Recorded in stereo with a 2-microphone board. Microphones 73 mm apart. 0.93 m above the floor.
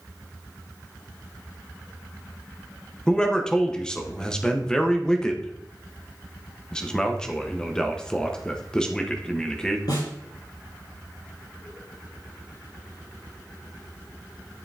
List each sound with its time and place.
3.1 s a man speaking: 10° left (ahead or behind), 1.0 m
9.9 s a snare drum: 65° left (ahead or behind), 4.5 m